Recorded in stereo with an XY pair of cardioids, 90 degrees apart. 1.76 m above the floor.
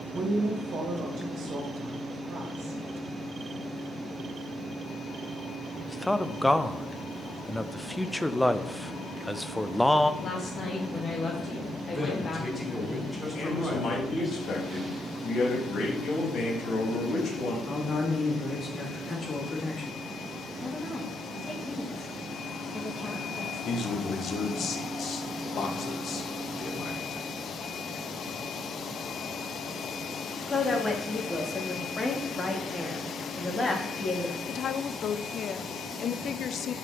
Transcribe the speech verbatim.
When you follow onto the soft paths. He thought of God and of the future life as for long. Last night when I left you, I then went back. Taking a Winchester might be expected. We had a great deal of banter over which one. On our neighbors, you have perpetual protection. I don't know. Take these. As a count. These were the reserved seats, boxes. Clodagh went to Nicholas and with Frank's right hand. On the left, he had the table was both here, and the figures seemed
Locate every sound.
0.1 s a woman speaking: 70° right, 2.5 m
5.9 s a man speaking: straight ahead, 0.8 m
10.2 s a woman speaking: 35° left, 2.5 m
11.9 s a man speaking: 10° left, 4.5 m
13.3 s a man speaking: 65° left, 3.5 m
17.7 s a man speaking: 35° left, 3.5 m
20.6 s a woman speaking: 10° left, 2.5 m
23.6 s a man speaking: 60° left, 1.6 m
30.5 s a woman speaking: 20° left, 2.5 m
34.5 s a woman speaking: 60° left, 0.6 m